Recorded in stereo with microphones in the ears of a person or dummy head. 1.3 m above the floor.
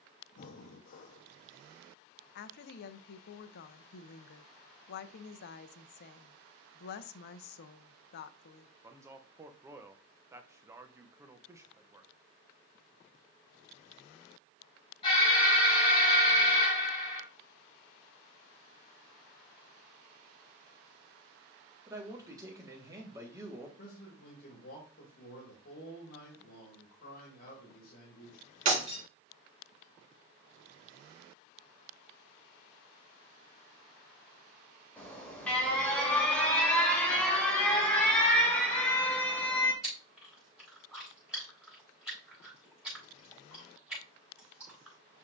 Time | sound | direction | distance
0.3 | breathing | 45° left (ahead or behind) | 1.0 m
2.4 | a woman speaking | 65° left (ahead or behind) | 0.6 m
8.8 | a man speaking | 15° right (ahead or behind) | 0.7 m
15.0 | an alarm | 25° left (ahead or behind) | 5 m
21.9 | a man speaking | 15° right (ahead or behind) | 1.7 m
23.8 | a man speaking | 50° left (ahead or behind) | 2 m
28.6 | breaking glass | 40° right (ahead or behind) | 3.5 m
35.0 | an alarm | 10° left (ahead or behind) | 1.7 m
39.8 | chewing | 5° right (ahead or behind) | 3.5 m